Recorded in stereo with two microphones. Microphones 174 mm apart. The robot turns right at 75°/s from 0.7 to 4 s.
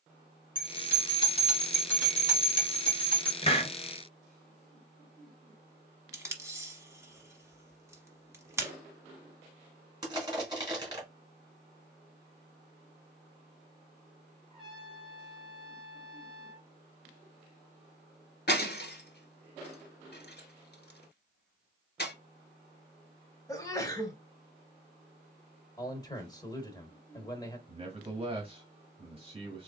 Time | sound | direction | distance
0.6 | a bell | 80° left | 2.5 m
3.4 | a hiss | 30° left (ahead or behind) | 0.6 m
6.1 | tape being pulled | 15° right (ahead or behind) | 0.9 m
10.0 | crushing | 25° right (ahead or behind) | 2.5 m
14.5 | a trumpet | 20° left (ahead or behind) | 2.5 m
18.5 | breaking glass | 65° left (ahead or behind) | 0.8 m
23.5 | a sneeze | 20° left (ahead or behind) | 1.2 m
25.8 | a man speaking | 20° left (ahead or behind) | 0.9 m
27.7 | a man speaking | 30° right (ahead or behind) | 1.3 m